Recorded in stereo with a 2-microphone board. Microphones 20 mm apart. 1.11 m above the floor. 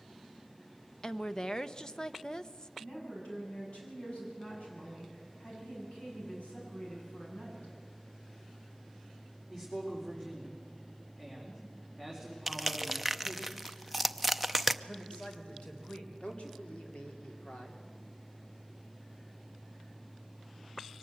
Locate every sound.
1.0 s a woman speaking: 35° left (ahead or behind), 0.8 m
2.8 s a woman speaking: 80° left, 8.5 m
9.5 s a man speaking: 20° left (ahead or behind), 4 m
12.5 s crushing: centre (ahead or behind), 0.7 m
14.8 s a man speaking: 65° left (ahead or behind), 4 m
16.2 s a man speaking: 70° left (ahead or behind), 3.5 m